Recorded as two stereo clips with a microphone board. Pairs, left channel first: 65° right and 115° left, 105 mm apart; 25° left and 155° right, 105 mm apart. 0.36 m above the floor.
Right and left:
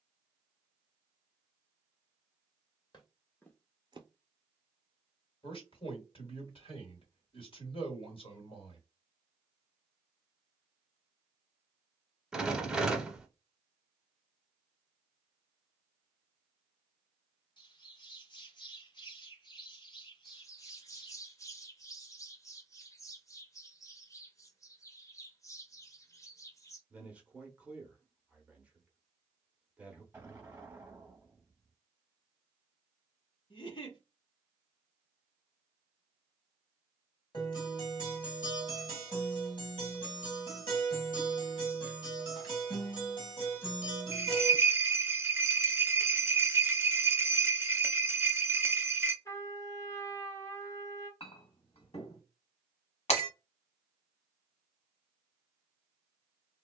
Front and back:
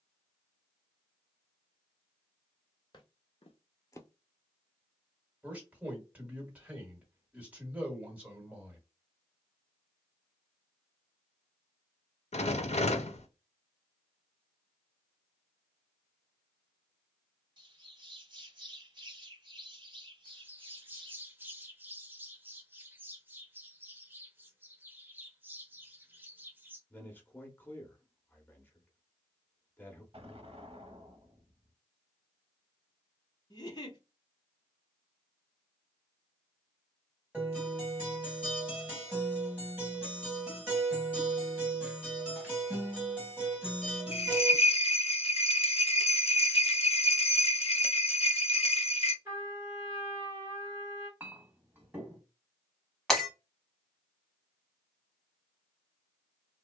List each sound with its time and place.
2.9 s footsteps: 25° right, 1.0 m; by 4.1 s 90° left, 0.6 m
5.4 s a man speaking: 80° right, 1.4 m
12.3 s a rattle: 30° left, 0.5 m
17.6 s a bird: 115° right, 0.7 m
20.2 s a bird: 100° right, 0.5 m
26.9 s a man speaking: 60° left, 0.8 m
30.1 s an explosion: straight behind, 0.8 m
33.5 s a giggle: 30° right, 0.9 m
37.3 s a guitar: 85° right, 1.9 m
44.1 s a bell: 45° left, 0.5 m
49.2 s a trumpet: 110° right, 1.3 m
51.2 s a clink: 85° right, 1.5 m
53.1 s breaking glass: 65° right, 1.0 m